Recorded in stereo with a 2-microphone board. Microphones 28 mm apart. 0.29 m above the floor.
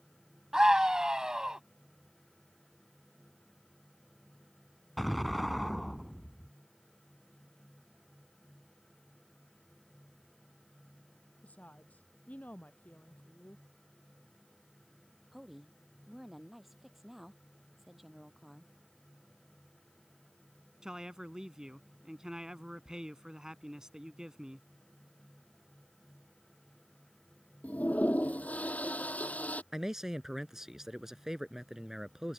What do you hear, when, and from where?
0.5 s a scream: 30° right (ahead or behind)
5.0 s an explosion: centre (ahead or behind)
11.4 s a woman speaking: 70° left (ahead or behind)
15.3 s a woman speaking: 5° right (ahead or behind)
20.8 s a man speaking: 25° right (ahead or behind)
27.6 s a toilet flushing: 75° left (ahead or behind)
29.7 s a man speaking: 15° right (ahead or behind)